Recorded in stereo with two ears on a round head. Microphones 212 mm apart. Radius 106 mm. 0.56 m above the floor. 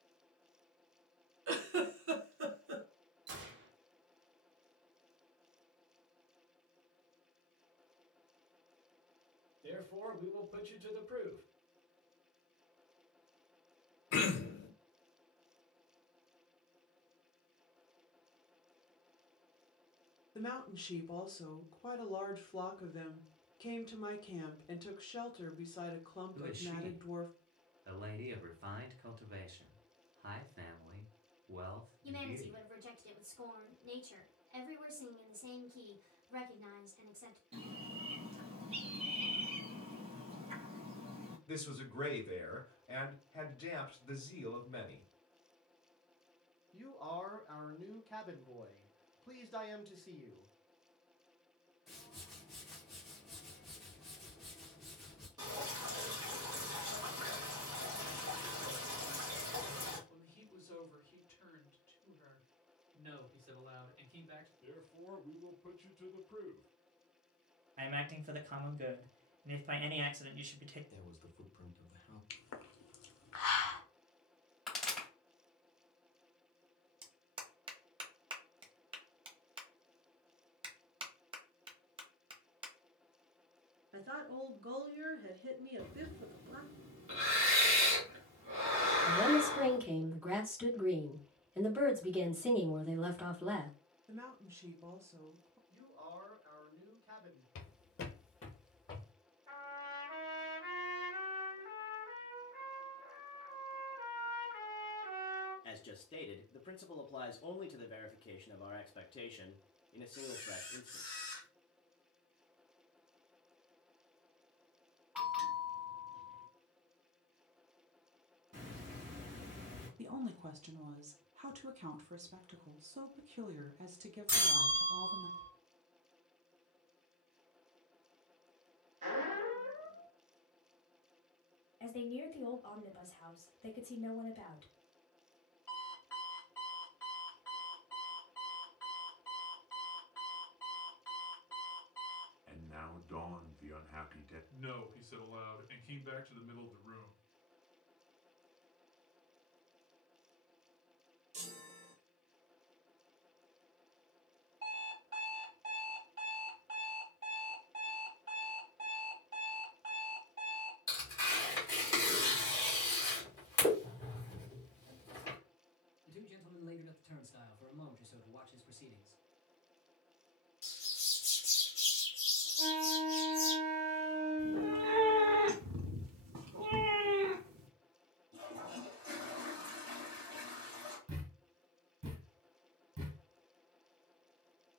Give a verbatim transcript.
Therefore, we will put you to the proof. The mountain sheep also, quite a large flock of them, came to my camp and took shelter beside a clump Who of matted she? dwarf. A lady of refined cultivation, high family, wealth, Humanity would have rejected it with scorn. Nature, everywhere singing in the same key, recognized and accepted. This was a grave air, and had damped the zeal of many. You are our new cabin boy. Pleased I am to see you. When the heat was over, he turned to her. No, he said aloud, and came back. Therefore, we will put you to the proof. I am acting for the common good, and if by any accident you should be taken... There was the footprint of the house. I thought old Golier had hit me a biff with a black. When the spring came, the grass stood green, and the birds began singing where they left off last. The mountain sheep also. You are our new cabin. As just stated, the principle applies only to the verification of our expectation in a single threat instance. The only question was how to account for a spectacle so peculiar as to give the lie to all the... As they neared the old omnibus house, they could see no one about. And now dawned the unhappy day. No, he said aloud, and came back to the middle of the room. Turnstile for a moment or so to watch his proceedings.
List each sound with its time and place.
1.5 s a giggle: 55° right (ahead or behind), 0.8 m
3.3 s a gunshot: 50° right (ahead or behind), 0.6 m
9.6 s a man speaking: 20° right (ahead or behind), 1.7 m
14.1 s throat clearing: 45° left (ahead or behind), 0.7 m
20.4 s a woman speaking: 20° left (ahead or behind), 1.0 m
26.4 s a man speaking: 40° right (ahead or behind), 0.7 m
32.0 s a woman speaking: 20° right (ahead or behind), 1.6 m
37.5 s a bird: 25° right (ahead or behind), 0.8 m
41.5 s a man speaking: 20° left (ahead or behind), 1.4 m
46.7 s a man speaking: centre (ahead or behind), 0.7 m
51.9 s a whoosh: centre (ahead or behind), 1.5 m
55.4 s dripping: 15° right (ahead or behind), 1.5 m
60.1 s a woman speaking: 15° left (ahead or behind), 1.9 m
62.9 s a man speaking: 30° right (ahead or behind), 2 m
64.6 s a man speaking: centre (ahead or behind), 1.0 m
67.8 s a man speaking: 35° right (ahead or behind), 0.7 m
70.9 s a man speaking: 35° left (ahead or behind), 0.9 m
72.3 s a pop: 65° left (ahead or behind), 0.6 m
74.7 s a pop: centre (ahead or behind), 2 m
77.0 s a clap: 20° right (ahead or behind), 0.6 m
83.9 s a woman speaking: 40° right (ahead or behind), 0.9 m
85.8 s breathing: 30° right (ahead or behind), 1.5 m
89.0 s a woman speaking: 10° right (ahead or behind), 1.4 m
94.1 s a woman speaking: 10° right (ahead or behind), 0.7 m
95.7 s a man speaking: 20° right (ahead or behind), 1.8 m
97.5 s footsteps: 50° left (ahead or behind), 0.8 m; by 99.1 s 15° left (ahead or behind), 1.4 m
99.5 s a trumpet: 20° right (ahead or behind), 2 m
105.6 s a man speaking: 20° left (ahead or behind), 0.7 m
110.1 s a camera shutter: 20° left (ahead or behind), 1.2 m
115.2 s a bell: 5° right (ahead or behind), 2 m
118.5 s a hiss: 35° right (ahead or behind), 1.7 m
120.0 s a woman speaking: 30° right (ahead or behind), 0.7 m
124.3 s a bell: 10° right (ahead or behind), 2.0 m
129.0 s a squeak: 30° right (ahead or behind), 0.7 m
131.8 s a woman speaking: 25° left (ahead or behind), 1.2 m
135.7 s an alarm clock: 10° left (ahead or behind), 1.7 m
142.5 s a man speaking: centre (ahead or behind), 1.2 m
144.5 s a man speaking: 35° left (ahead or behind), 1.1 m
151.3 s a chime: 30° right (ahead or behind), 0.7 m
154.6 s an alarm clock: 30° right (ahead or behind), 1.5 m
160.9 s tearing paper: 15° left (ahead or behind), 1.9 m
166.1 s a man speaking: 25° left (ahead or behind), 1.4 m
170.6 s a bird: 30° left (ahead or behind), 1.2 m
172.6 s a flute: 30° right (ahead or behind), 0.5 m
174.4 s a cat meowing: 80° right, 0.6 m
178.3 s a toilet flushing: 20° right (ahead or behind), 2 m
181.1 s a thud: 80° right, 1.0 m